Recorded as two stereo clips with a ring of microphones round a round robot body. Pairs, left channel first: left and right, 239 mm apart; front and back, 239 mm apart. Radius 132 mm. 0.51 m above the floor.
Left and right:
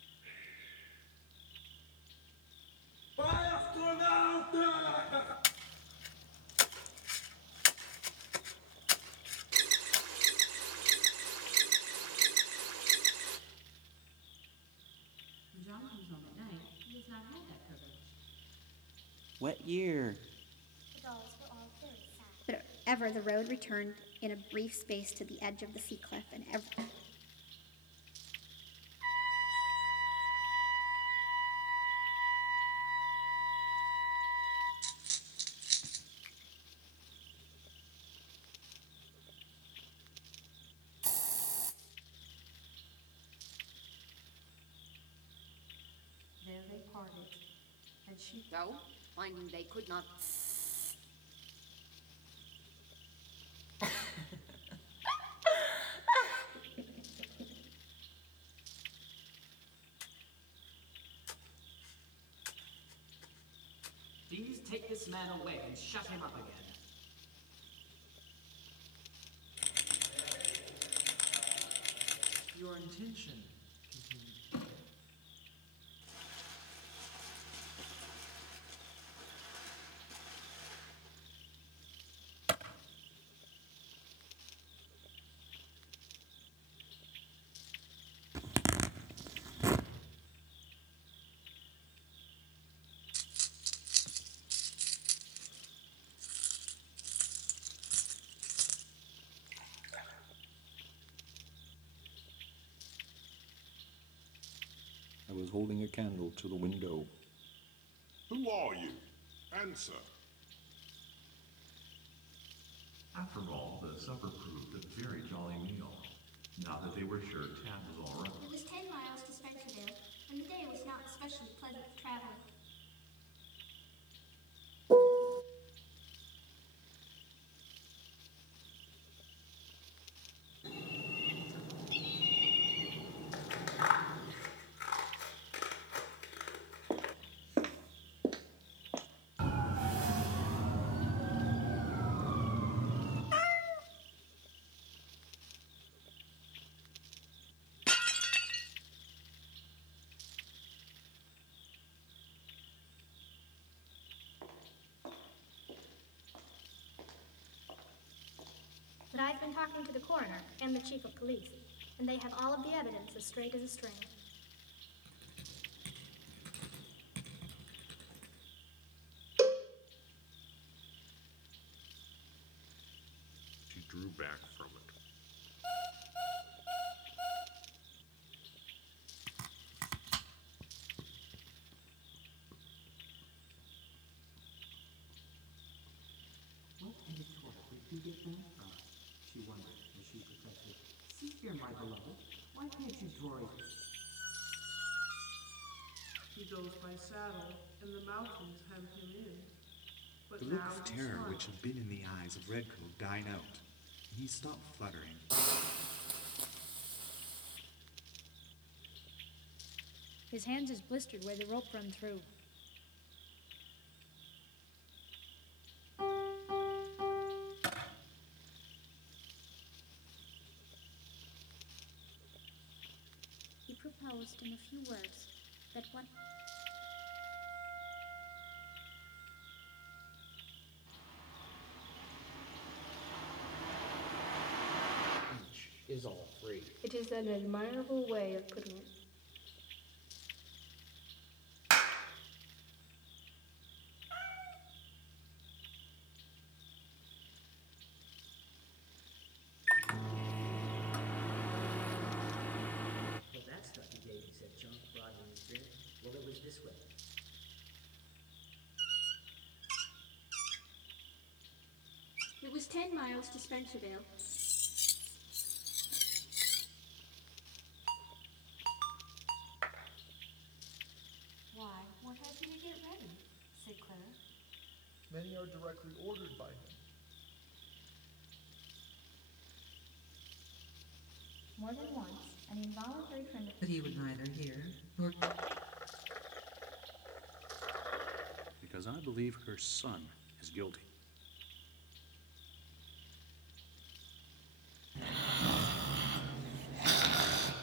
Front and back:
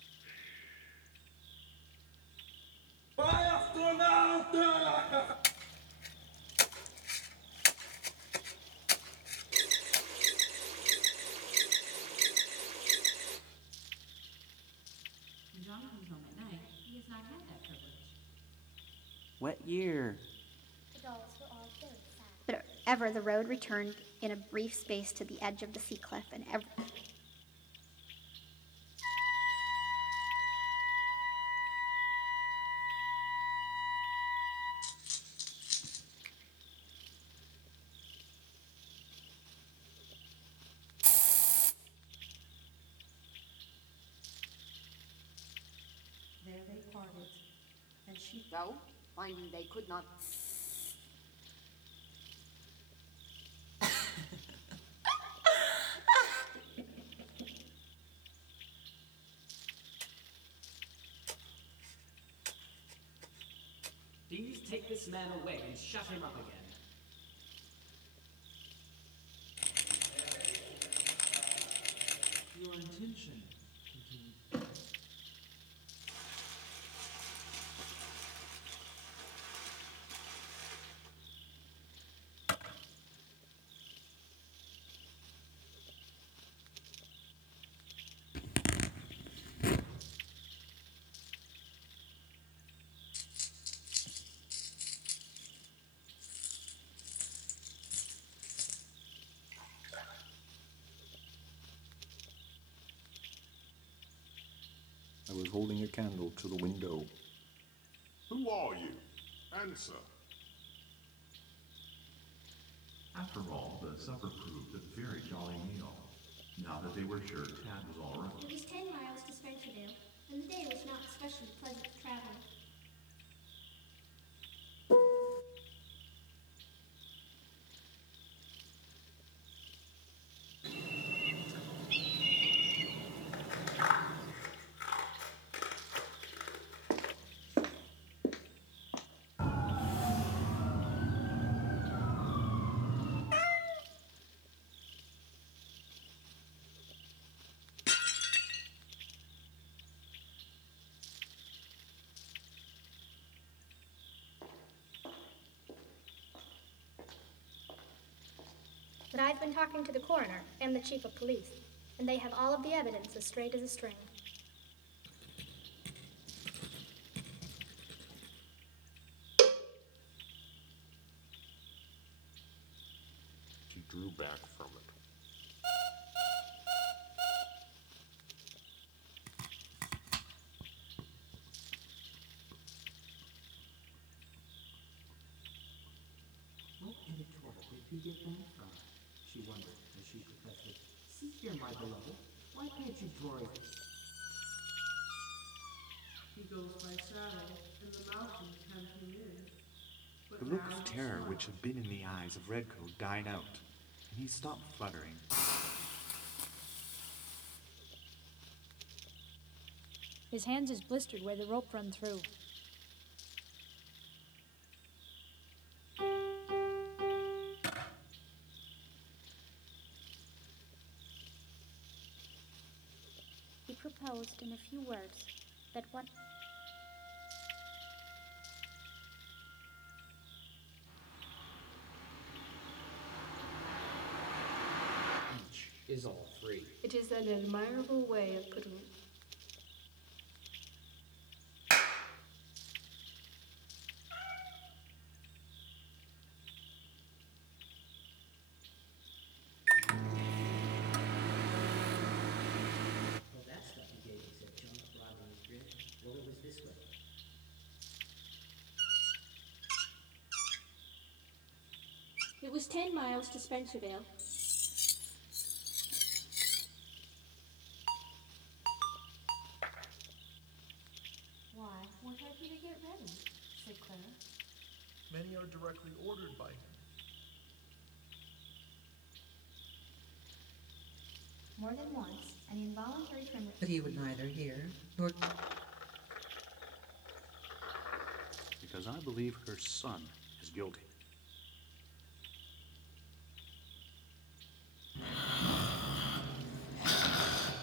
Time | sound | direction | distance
0.2 | breathing | 50° right | 3.5 m
3.2 | a scream | 135° left | 1.3 m
5.4 | breathing | 50° left | 1.0 m
9.5 | an alarm | 115° right | 1.5 m
15.5 | a woman speaking | 135° right | 6 m
19.4 | a man speaking | 75° right | 0.8 m
20.9 | a woman speaking | 100° right | 3.5 m
22.5 | a woman speaking | 85° left | 1.1 m
26.8 | a snare drum | 45° right | 2 m
29.0 | a trumpet | 55° right | 3.5 m
34.8 | a dropped coin | 45° right | 2.0 m
36.2 | a finger snap | 130° left | 2 m
41.0 | a hiss | 165° right | 0.8 m
46.4 | a woman speaking | 115° right | 4.5 m
48.5 | a woman speaking | 75° right | 1.5 m
50.2 | a hiss | 55° right | 1.8 m
53.8 | a giggle | 175° left | 1.8 m
56.5 | knocking | 155° right | 9.5 m
60.0 | breathing | 120° left | 1.6 m
64.3 | a man speaking | 120° right | 6.5 m
69.6 | a bell | 45° left | 3 m
72.5 | a woman speaking | 70° right | 7 m
74.5 | a thud | 85° left | 3 m
76.0 | crumpling | 170° right | 7 m
82.5 | a clap | 25° right | 1.9 m
88.3 | a zipper | 20° right | 0.9 m
93.1 | a dropped coin | 60° right | 1.0 m
99.5 | dripping | 100° right | 3.5 m
105.3 | a man speaking | 115° right | 0.9 m
108.3 | a man speaking | 60° right | 1.6 m
113.1 | a man speaking | 90° right | 8 m
118.4 | a woman speaking | 115° right | 5.5 m
124.9 | a piano | 20° right | 0.5 m
130.6 | a bird | 170° left | 6 m
133.3 | scissors | 45° left | 0.7 m
136.9 | footsteps | 165° right | 0.8 m
139.4 | a siren | 80° right | 4.5 m
143.3 | a cat meowing | 50° left | 0.8 m
147.9 | dishes clattering | 5° left | 0.8 m
154.4 | footsteps | 80° right | 9.5 m
159.1 | a woman speaking | 130° left | 2.0 m
165.1 | typing on a keyboard | 110° right | 8 m
169.4 | a cowbell | 170° right | 0.6 m
173.7 | a man speaking | 65° left | 1.2 m
175.6 | an alarm clock | 175° left | 2 m
179.3 | chopping | 125° right | 0.6 m
180.6 | footsteps | straight behind | 1.1 m
186.8 | a man speaking | 135° right | 5 m
193.6 | a squeak | 10° right | 5 m
196.4 | a woman speaking | 55° right | 5 m
200.4 | a man speaking | 80° left | 1.8 m
205.3 | a hiss | 20° right | 4 m
210.3 | a woman speaking | 120° left | 0.8 m
216.0 | a piano | 170° right | 7.5 m
217.6 | a clap | 60° right | 9 m
223.7 | a woman speaking | 95° left | 1.3 m
226.1 | a flute | 80° right | 5 m
230.9 | a bird | 60° right | 8.5 m
235.3 | a man speaking | 175° left | 1.8 m
236.8 | a woman speaking | 175° left | 2.5 m
241.7 | a clap | 125° right | 2 m
244.1 | a cat meowing | 50° right | 7 m
249.7 | a microwave | 170° left | 0.7 m
253.3 | a man speaking | 60° right | 8 m
258.8 | a squeak | 145° right | 0.6 m
262.4 | a woman speaking | 120° left | 1.9 m
264.2 | cutlery clinking | 45° left | 0.8 m
267.9 | a ringtone | 140° right | 1.1 m
269.6 | a clap | 65° right | 2.5 m
271.5 | a woman speaking | 105° right | 4 m
275.1 | a man speaking | 165° right | 2.5 m
281.6 | a woman speaking | 175° left | 3.5 m
283.6 | a woman speaking | 130° left | 2.5 m
285.2 | a dropped coin | 10° left | 1.3 m
288.6 | a man speaking | 95° right | 0.9 m
294.9 | snoring | 45° right | 3.5 m